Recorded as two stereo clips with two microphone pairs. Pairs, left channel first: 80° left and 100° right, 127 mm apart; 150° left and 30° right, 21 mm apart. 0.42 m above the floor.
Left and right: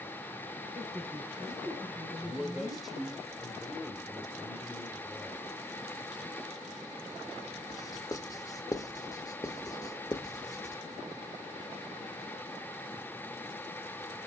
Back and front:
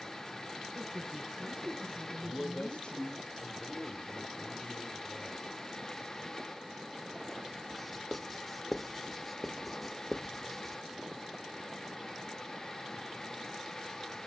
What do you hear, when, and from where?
0.8 s a woman speaking: 25° right, 5.5 m; by 3.2 s 15° right, 2.5 m
2.2 s a man speaking: 170° left, 1.6 m
7.7 s writing: 70° left, 0.9 m